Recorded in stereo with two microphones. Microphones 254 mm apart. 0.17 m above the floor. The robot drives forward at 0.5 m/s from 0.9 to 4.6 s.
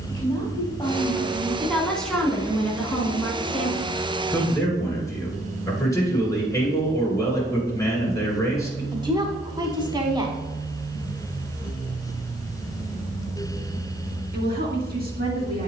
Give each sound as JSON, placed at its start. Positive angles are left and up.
{"t": 0.1, "sound": "a woman speaking", "side_deg": 15, "distance_m": 3.0}
{"t": 1.6, "sound": "a woman speaking", "side_deg": 5, "distance_m": 1.2}
{"t": 4.3, "sound": "a man speaking", "side_deg": 15, "distance_m": 2.5}
{"t": 8.9, "sound": "a woman speaking", "side_deg": -20, "distance_m": 1.0}
{"t": 14.3, "sound": "a woman speaking", "side_deg": -40, "distance_m": 1.7}